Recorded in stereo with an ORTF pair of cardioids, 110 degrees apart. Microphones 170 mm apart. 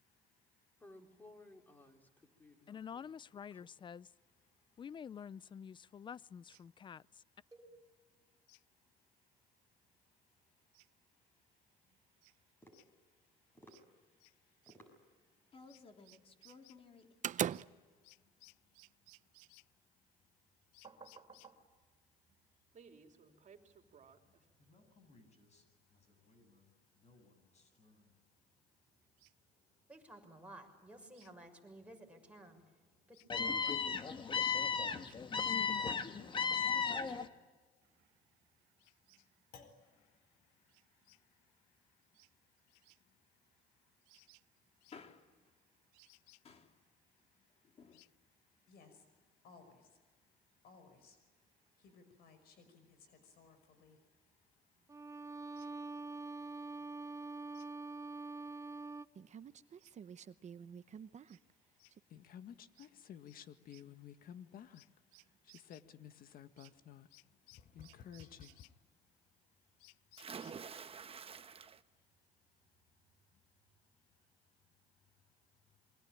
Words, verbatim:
Her imploring eyes could read. An anonymous writer says, we may learn some useful lessons from cats. Tales of an extraordinary... Ladies, when pipes were brought... The Melcombe Regis has at Weymouth no one was stern. We've taught them a lot. You'll see how much when you visit their town. But... Yes, always. Always, he replied, shaking his head sorrowfully. Think how much nicer we shall be when we come back. She think how much nicer we shall be when we come back, she said to Missus Arbuthnot, encouraging.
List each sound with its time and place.
0.8 s a woman speaking: 10° left, 4 m
2.7 s a woman speaking: 30° left, 0.5 m
7.5 s a cowbell: 20° right, 6 m
12.6 s tapping: 10° left, 7.5 m
15.5 s a woman speaking: 35° left, 4 m
17.2 s a door slam: 50° right, 0.6 m
20.8 s knocking: 30° right, 4.5 m
22.7 s a woman speaking: 45° right, 3.5 m
24.6 s a man speaking: 40° left, 8.5 m
29.9 s a woman speaking: 10° right, 6.5 m
33.3 s a scream: 30° left, 1.5 m
39.5 s a clunk: 60° left, 4.5 m
44.9 s a man speaking: 35° left, 3 m
48.7 s a woman speaking: 65° left, 5.5 m
54.9 s a violin: 20° right, 0.8 m
59.1 s a woman speaking: 45° right, 0.8 m
62.1 s a woman speaking: 60° left, 1.8 m
67.5 s tapping: 55° left, 3.5 m
70.2 s a splash: 35° right, 1.0 m